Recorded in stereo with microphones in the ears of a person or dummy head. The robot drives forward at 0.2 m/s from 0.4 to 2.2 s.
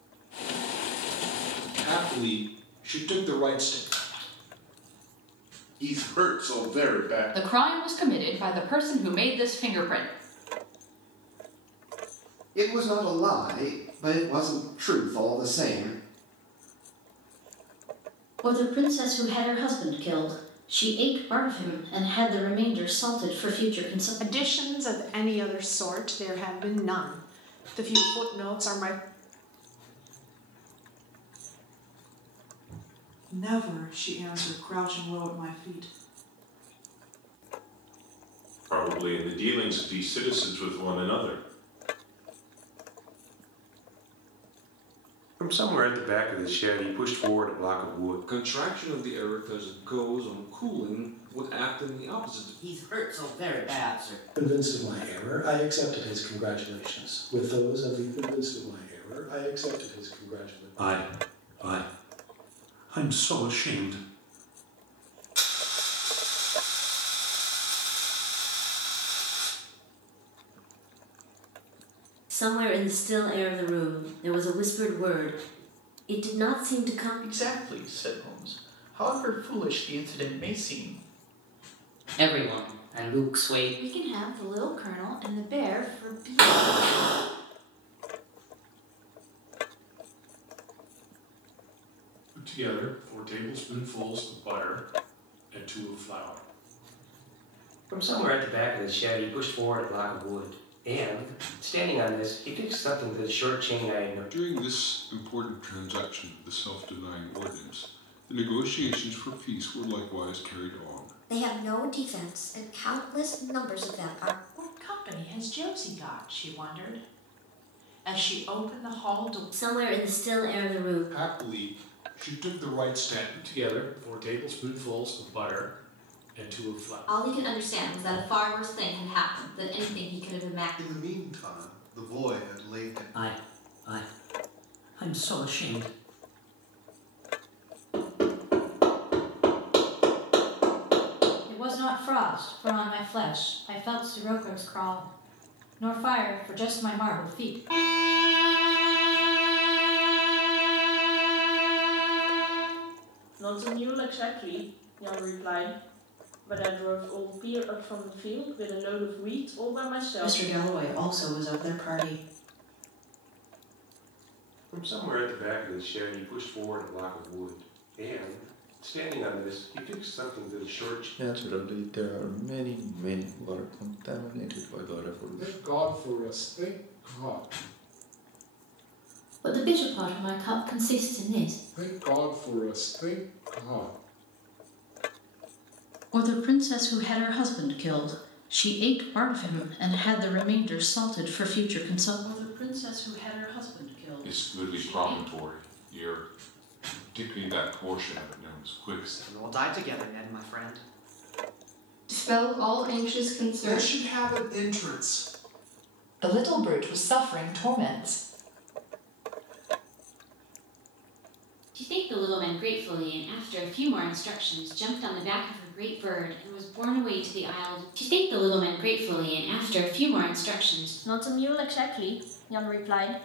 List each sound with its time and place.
1.8 s a man speaking: 60° right (ahead or behind), 1.0 m
3.9 s a splash: 50° left (ahead or behind), 0.7 m
5.8 s a man speaking: 30° right (ahead or behind), 0.7 m
7.3 s a woman speaking: 25° right (ahead or behind), 0.7 m
12.6 s a man speaking: 40° right (ahead or behind), 0.6 m
18.4 s a woman speaking: 30° right (ahead or behind), 1.2 m
24.2 s a woman speaking: 5° right (ahead or behind), 0.6 m
27.9 s a cowbell: centre (ahead or behind), 1.2 m
33.3 s a woman speaking: 5° right (ahead or behind), 1.7 m
38.7 s a man speaking: 30° right (ahead or behind), 1.5 m
45.4 s a man speaking: 65° right (ahead or behind), 0.6 m
48.3 s a man speaking: 65° right (ahead or behind), 0.6 m
52.6 s a man speaking: 10° right (ahead or behind), 1.7 m
54.4 s a man speaking: 55° right (ahead or behind), 1.1 m
58.1 s a man speaking: 45° right (ahead or behind), 1.4 m
60.8 s a man speaking: 60° right (ahead or behind), 0.7 m
65.3 s a dropped coin: 15° right (ahead or behind), 1.3 m
72.3 s a woman speaking: 40° right (ahead or behind), 0.5 m
77.2 s a man speaking: 45° right (ahead or behind), 0.9 m
82.2 s a man speaking: 45° right (ahead or behind), 0.7 m
83.8 s a woman speaking: 55° right (ahead or behind), 0.6 m
86.4 s an explosion: 50° right (ahead or behind), 0.9 m
92.3 s a man speaking: 30° right (ahead or behind), 1.3 m
97.9 s a man speaking: 45° right (ahead or behind), 1.3 m
104.3 s a man speaking: 65° left (ahead or behind), 0.7 m
111.3 s a woman speaking: 55° left (ahead or behind), 0.7 m
114.6 s a woman speaking: 5° right (ahead or behind), 0.7 m
119.5 s a woman speaking: 40° right (ahead or behind), 1.3 m
121.1 s a man speaking: 65° right (ahead or behind), 0.9 m
123.3 s a man speaking: 45° right (ahead or behind), 1.6 m
127.1 s a woman speaking: 30° left (ahead or behind), 0.8 m
130.8 s a man speaking: 55° right (ahead or behind), 0.9 m
133.1 s a man speaking: 60° left (ahead or behind), 0.7 m
137.9 s hammering: 10° right (ahead or behind), 1.4 m
141.5 s a woman speaking: 15° left (ahead or behind), 0.7 m
147.7 s a violin: 15° right (ahead or behind), 0.6 m
153.4 s a woman speaking: 10° left (ahead or behind), 0.9 m
160.2 s a woman speaking: 50° right (ahead or behind), 1.4 m
164.7 s a man speaking: 40° right (ahead or behind), 0.8 m
171.2 s a man speaking: 40° right (ahead or behind), 0.5 m
175.4 s a man speaking: 45° right (ahead or behind), 1.6 m
179.4 s a woman speaking: 80° right, 1.5 m
181.8 s a man speaking: 55° left (ahead or behind), 0.7 m
186.1 s a woman speaking: 60° left (ahead or behind), 0.5 m
192.2 s a woman speaking: 45° right (ahead or behind), 1.0 m
194.2 s a man speaking: 30° right (ahead or behind), 0.9 m
199.3 s a man speaking: 55° right (ahead or behind), 0.6 m
202.1 s a woman speaking: 45° right (ahead or behind), 1.8 m
203.6 s a woman speaking: 65° right (ahead or behind), 1.8 m
206.2 s a woman speaking: 35° right (ahead or behind), 0.9 m
211.8 s a woman speaking: 65° right (ahead or behind), 0.8 m
218.0 s a woman speaking: 45° right (ahead or behind), 1.0 m
221.1 s a woman speaking: 65° left (ahead or behind), 0.5 m